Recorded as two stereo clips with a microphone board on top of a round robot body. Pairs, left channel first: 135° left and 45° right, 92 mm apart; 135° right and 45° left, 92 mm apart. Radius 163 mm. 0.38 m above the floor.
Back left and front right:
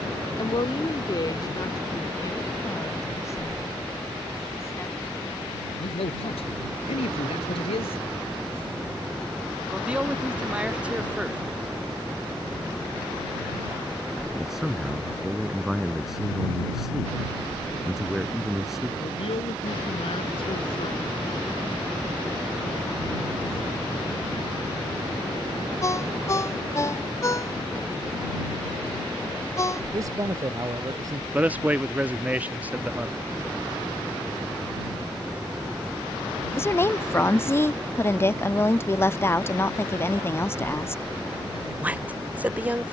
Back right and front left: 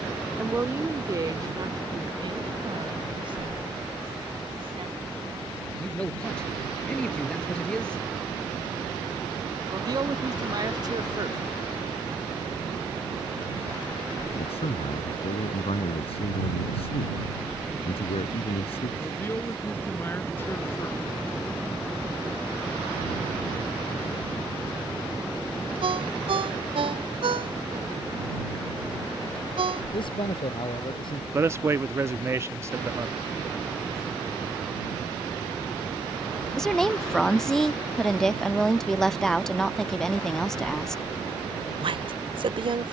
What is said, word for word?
And will you engage not to be any part of this You've no part in anything, that's what it is. I'll deal with you from my chair first. And somehow the full environment seemed only to sleep, into where even in sleep I'll deal with you from my chair first. This benefit, however, isn't... Let us wait with resignation, said the hunter. Is her name Phronsie? Put in Dick, unwilling to be left out and not thinking of anything else to ask. What? said the young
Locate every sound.
0.4 s a woman speaking: 120° left; by 5.7 s 70° left
5.8 s a man speaking: 145° left
9.7 s a man speaking: 25° left
14.3 s a man speaking: 130° right
19.0 s a man speaking: 160° left
25.8 s a ringtone: 75° left
29.9 s a man speaking: 100° right
31.3 s a man speaking: 15° left
36.6 s a woman speaking: 150° left
41.8 s a woman speaking: 25° left